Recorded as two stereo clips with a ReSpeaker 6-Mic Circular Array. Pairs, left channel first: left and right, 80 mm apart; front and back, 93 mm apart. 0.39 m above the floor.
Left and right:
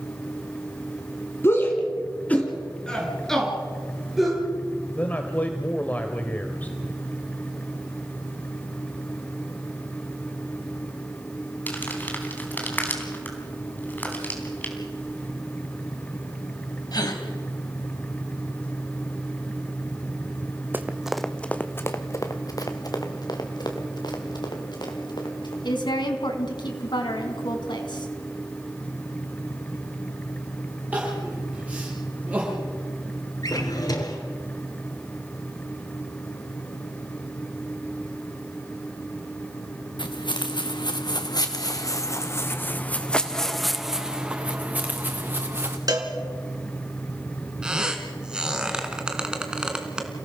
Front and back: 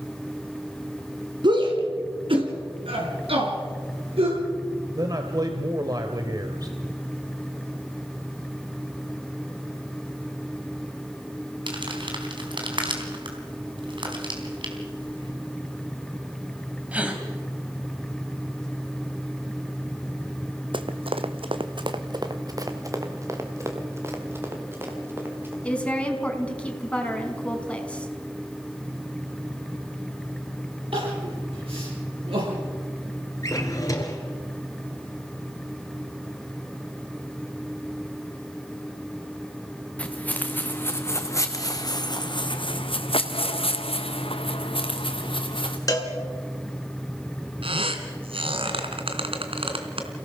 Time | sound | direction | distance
1.4 | a shout | 150° left | 4.5 m
5.0 | a man speaking | 155° left | 1.6 m
11.7 | crumpling | 155° left | 3.5 m
16.9 | a gasp | 105° left | 3 m
20.7 | running footsteps | 155° right | 1.2 m
25.6 | a woman speaking | 75° left | 3.5 m
30.9 | crying | 160° right | 8.5 m
33.4 | a drawer | 55° left | 3 m
40.0 | footsteps | 75° left | 2 m
45.9 | a cowbell | 50° right | 2.5 m
47.6 | a squeak | 170° right | 2.5 m